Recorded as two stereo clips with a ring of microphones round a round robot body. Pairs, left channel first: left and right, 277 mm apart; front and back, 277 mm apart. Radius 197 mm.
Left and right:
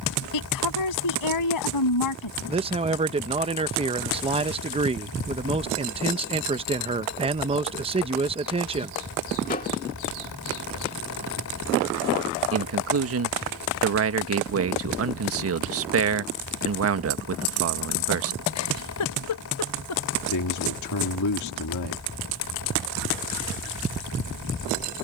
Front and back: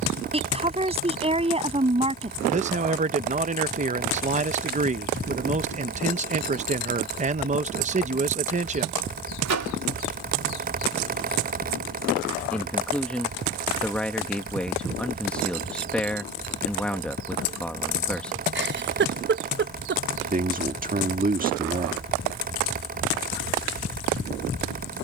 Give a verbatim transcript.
It covers the area of a market. This, however, did not interfere in the slightest degree with the most intense interest in her and the most assiduous attention. In conclusion, the writer gave way to unconcealed despair and wound up with the following verses. Things will turn loose tonight.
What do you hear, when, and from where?
0.3 s a woman speaking: 110° left
2.5 s a man speaking: 140° right
9.4 s a microwave: 160° left
12.5 s a man speaking: 85° right
18.6 s a giggle: 130° left
20.3 s a man speaking: 120° left